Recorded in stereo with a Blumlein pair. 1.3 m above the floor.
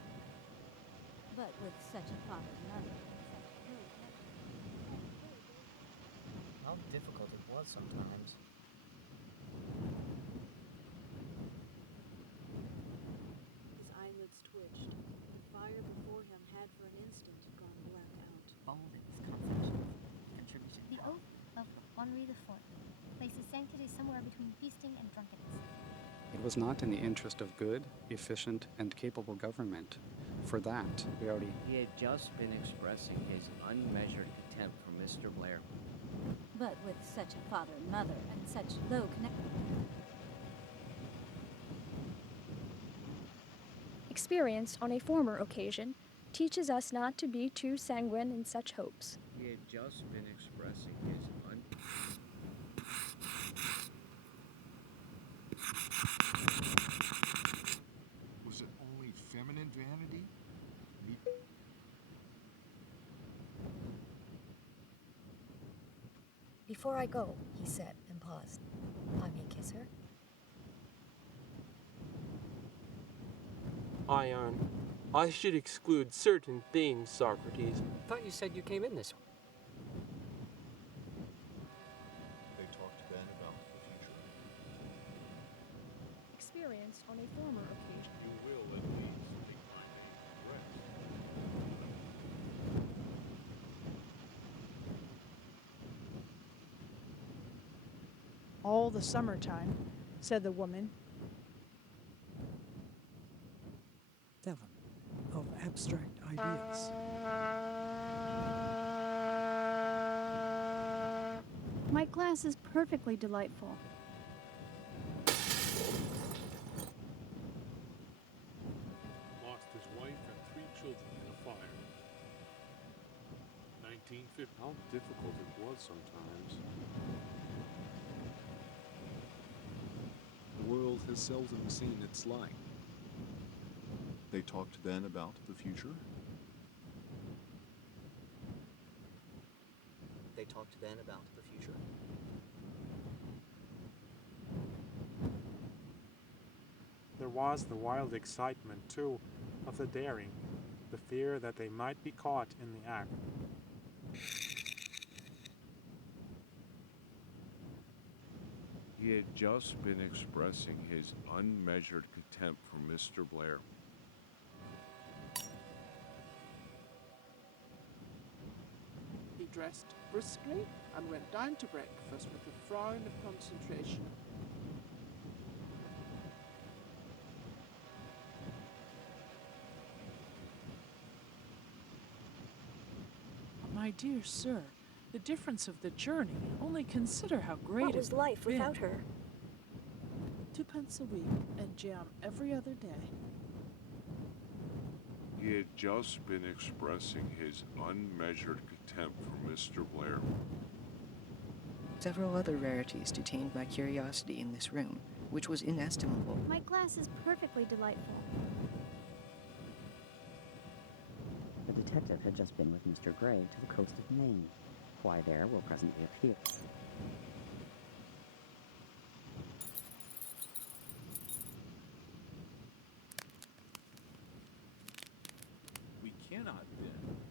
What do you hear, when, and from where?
1.3 s a woman speaking: 65° left; by 6.5 s 55° right
6.6 s a man speaking: 70° right
13.8 s a woman speaking: 65° right
18.6 s a man speaking: 65° right
20.9 s a woman speaking: 65° left
26.3 s a man speaking: 20° right
31.6 s a man speaking: 65° right
36.5 s a woman speaking: 40° right
44.1 s a woman speaking: 10° left
49.3 s a man speaking: 60° right
51.7 s writing: 45° right
58.4 s a man speaking: 60° right
61.3 s a cowbell: 45° left
66.7 s a woman speaking: 10° left
74.1 s a man speaking: 35° right
78.1 s a man speaking: 15° right
82.6 s a man speaking: 65° right
86.3 s a woman speaking: 60° left
88.2 s a man speaking: 70° left
98.6 s a woman speaking: 20° left
104.4 s a man speaking: 20° right
106.4 s a trumpet: 5° left
111.9 s a woman speaking: 30° right
115.3 s breaking glass: 45° right
119.4 s a man speaking: 35° right
124.6 s a man speaking: 45° left
130.6 s a man speaking: 55° left
134.3 s a man speaking: 35° left
140.4 s a man speaking: 40° right
147.2 s a man speaking: 5° left
154.1 s a whoosh: 15° left
159.0 s a man speaking: 70° left
165.3 s breaking glass: 5° right
169.4 s a woman speaking: 40° right
183.6 s a woman speaking: 25° right
187.8 s a woman speaking: 45° right
190.5 s a woman speaking: 30° right
195.4 s a man speaking: 55° left
202.0 s a man speaking: straight ahead
206.5 s a woman speaking: 65° right
211.7 s a man speaking: 70° left
216.4 s breaking glass: 55° right
219.6 s keys jangling: 20° left
223.1 s a crack: 5° right
226.0 s a man speaking: 60° left